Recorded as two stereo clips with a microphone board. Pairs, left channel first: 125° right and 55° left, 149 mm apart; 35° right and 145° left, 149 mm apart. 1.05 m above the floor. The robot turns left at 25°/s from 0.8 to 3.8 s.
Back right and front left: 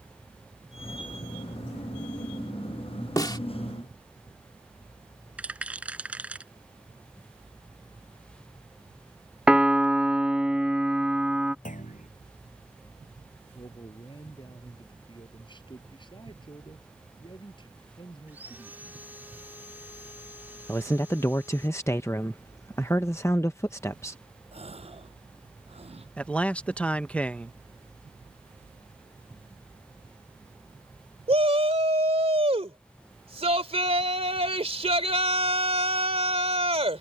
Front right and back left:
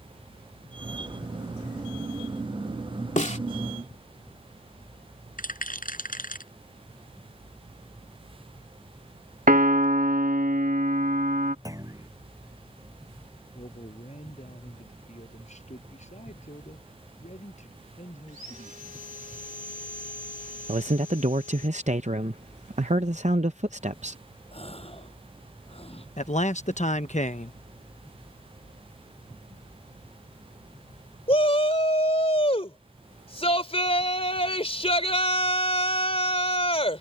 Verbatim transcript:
Noble ran down into the field and stood beside Hilda, ready to defend her to the end. I listened at the door to his stateroom. I heard the sound of footsteps. At last the time came. Woo! Sophie Sugar!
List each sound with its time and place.
3.2 s a snare drum: 60° right; by 3.4 s 65° right
5.4 s a rattle: 25° right
9.5 s a piano: 140° left
11.7 s a clunk: 150° right
13.6 s a man speaking: 70° right
18.3 s sawing: 130° left
20.7 s a man speaking: 170° left
24.5 s a gasp: 10° left
26.2 s a man speaking: 45° right
31.3 s a shout: 10° left